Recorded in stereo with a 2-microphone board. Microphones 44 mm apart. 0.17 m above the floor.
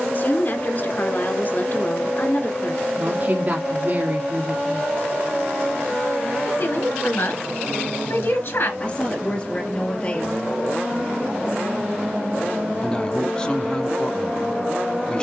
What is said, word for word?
Soon after Mister Carlyle was left alone, another clerk came back very frigidly. Are you looking for love? My dear chap, I saw that words were of no avail. And I hope somehow or other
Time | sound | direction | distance
0.1 | a woman speaking | 40° left (ahead or behind) | 1.7 m
3.0 | a woman speaking | 40° right (ahead or behind) | 1.7 m
6.4 | a woman speaking | 50° left (ahead or behind) | 3 m
8.8 | a woman speaking | 20° left (ahead or behind) | 3 m
12.8 | a man speaking | 15° left (ahead or behind) | 1.0 m